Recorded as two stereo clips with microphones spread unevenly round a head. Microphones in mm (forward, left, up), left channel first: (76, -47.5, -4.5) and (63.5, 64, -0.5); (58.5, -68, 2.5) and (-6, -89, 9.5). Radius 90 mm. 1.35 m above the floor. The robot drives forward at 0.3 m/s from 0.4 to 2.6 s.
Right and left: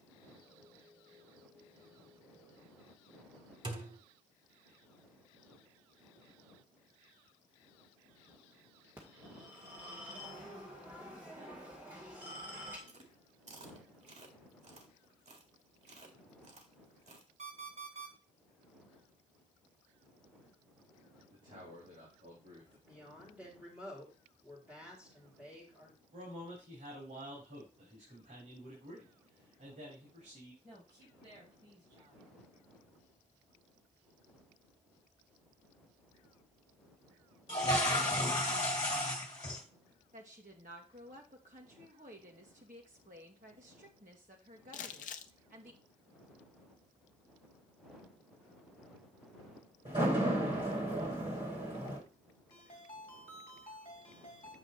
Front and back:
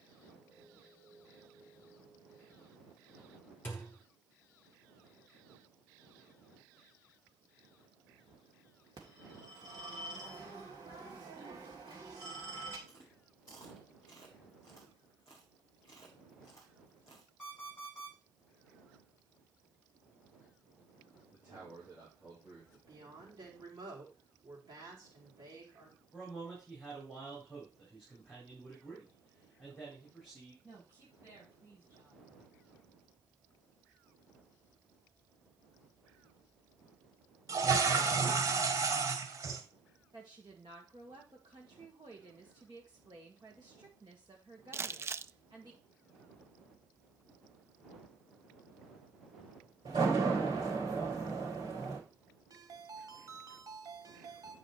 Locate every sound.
3.6 s a thud: 85° left, 1.3 m
9.0 s a phone ringing: 175° left, 2 m
12.9 s chewing: 90° left, 1.8 m
17.4 s an alarm clock: 110° left, 6 m
21.3 s a man speaking: 125° left, 2.5 m
22.9 s a woman speaking: straight behind, 4 m
26.1 s a man speaking: 100° left, 4 m
30.6 s a woman speaking: 145° left, 5.5 m
37.5 s a toilet flushing: 145° right, 1.9 m
40.1 s a woman speaking: 135° left, 1.6 m
44.7 s crumpling: 110° right, 0.5 m
49.9 s a door slam: 160° left, 4.5 m
52.5 s a ringtone: 140° right, 1.9 m